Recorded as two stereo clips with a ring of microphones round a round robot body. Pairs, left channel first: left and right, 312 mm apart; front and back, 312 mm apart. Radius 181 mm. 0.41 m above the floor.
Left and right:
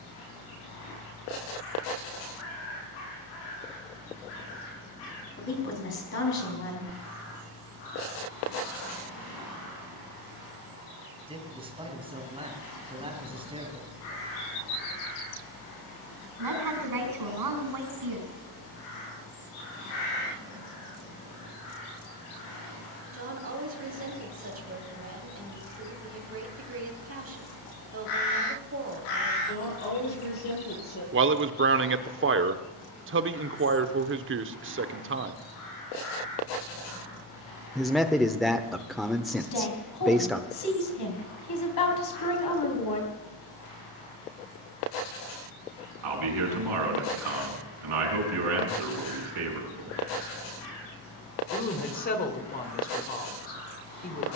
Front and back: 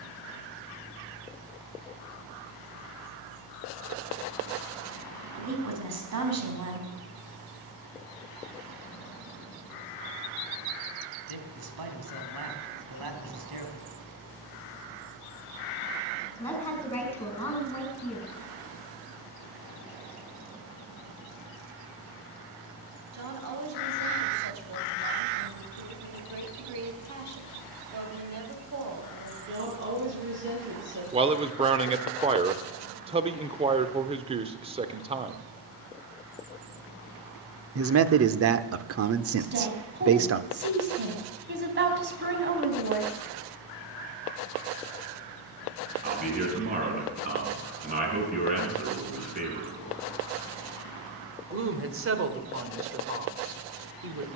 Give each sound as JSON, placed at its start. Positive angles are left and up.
{"t": 5.4, "sound": "a woman speaking", "azimuth_deg": 145, "distance_m": 5.0}
{"t": 11.3, "sound": "a man speaking", "azimuth_deg": -165, "distance_m": 3.0}
{"t": 16.4, "sound": "a woman speaking", "azimuth_deg": -85, "distance_m": 4.5}
{"t": 23.1, "sound": "a woman speaking", "azimuth_deg": -140, "distance_m": 2.5}
{"t": 29.5, "sound": "a woman speaking", "azimuth_deg": 125, "distance_m": 9.0}
{"t": 31.1, "sound": "a man speaking", "azimuth_deg": -115, "distance_m": 0.9}
{"t": 37.8, "sound": "a man speaking", "azimuth_deg": 180, "distance_m": 1.0}
{"t": 39.4, "sound": "a woman speaking", "azimuth_deg": 125, "distance_m": 3.5}
{"t": 46.0, "sound": "a man speaking", "azimuth_deg": -110, "distance_m": 4.5}
{"t": 51.5, "sound": "a woman speaking", "azimuth_deg": 145, "distance_m": 2.0}